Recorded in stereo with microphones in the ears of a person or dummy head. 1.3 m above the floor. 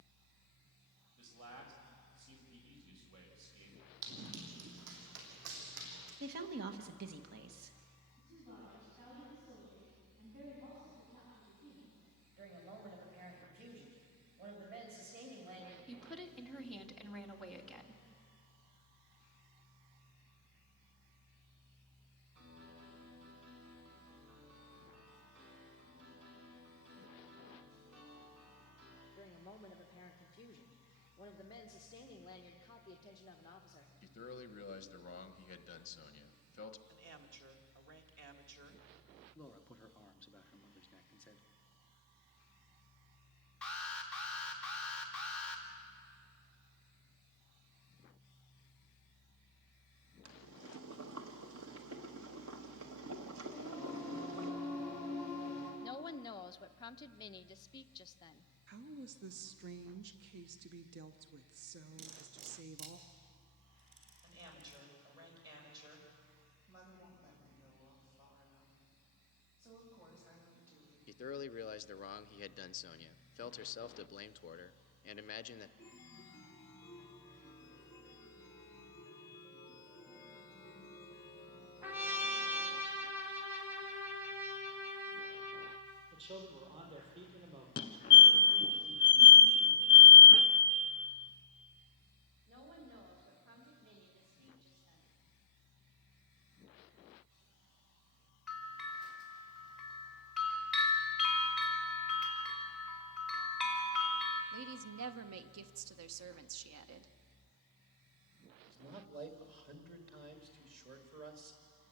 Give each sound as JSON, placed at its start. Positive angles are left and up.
{"t": 1.2, "sound": "a man speaking", "side_deg": -75, "distance_m": 5.0}
{"t": 4.0, "sound": "running footsteps", "side_deg": -70, "distance_m": 3.5}
{"t": 6.2, "sound": "a woman speaking", "side_deg": -50, "distance_m": 1.0}
{"t": 8.2, "sound": "a woman speaking", "side_deg": -40, "distance_m": 8.0}
{"t": 12.4, "sound": "a woman speaking", "side_deg": -50, "distance_m": 3.5}
{"t": 15.9, "sound": "a woman speaking", "side_deg": 0, "distance_m": 2.0}
{"t": 22.4, "sound": "a piano", "side_deg": -70, "distance_m": 6.5}
{"t": 29.1, "sound": "a woman speaking", "side_deg": 20, "distance_m": 1.3}
{"t": 34.0, "sound": "a man speaking", "side_deg": 45, "distance_m": 1.3}
{"t": 36.9, "sound": "a man speaking", "side_deg": -60, "distance_m": 1.7}
{"t": 39.4, "sound": "a man speaking", "side_deg": 5, "distance_m": 1.1}
{"t": 43.6, "sound": "an alarm", "side_deg": 5, "distance_m": 2.5}
{"t": 50.2, "sound": "boiling", "side_deg": -80, "distance_m": 1.4}
{"t": 53.5, "sound": "singing", "side_deg": 10, "distance_m": 6.0}
{"t": 55.8, "sound": "a woman speaking", "side_deg": 25, "distance_m": 0.7}
{"t": 58.7, "sound": "a woman speaking", "side_deg": -55, "distance_m": 0.7}
{"t": 62.0, "sound": "cutlery clinking", "side_deg": -40, "distance_m": 1.9}
{"t": 64.2, "sound": "a man speaking", "side_deg": -25, "distance_m": 5.5}
{"t": 66.7, "sound": "a woman speaking", "side_deg": -20, "distance_m": 8.0}
{"t": 71.1, "sound": "a man speaking", "side_deg": 45, "distance_m": 0.6}
{"t": 75.8, "sound": "a chime", "side_deg": 20, "distance_m": 1.5}
{"t": 81.8, "sound": "a trumpet", "side_deg": -15, "distance_m": 3.0}
{"t": 86.1, "sound": "a man speaking", "side_deg": -35, "distance_m": 5.0}
{"t": 87.8, "sound": "a fire alarm", "side_deg": 25, "distance_m": 1.0}
{"t": 92.5, "sound": "a woman speaking", "side_deg": -55, "distance_m": 2.5}
{"t": 98.5, "sound": "a bell", "side_deg": 0, "distance_m": 3.5}
{"t": 104.5, "sound": "a woman speaking", "side_deg": -80, "distance_m": 0.8}
{"t": 108.7, "sound": "a man speaking", "side_deg": -45, "distance_m": 1.8}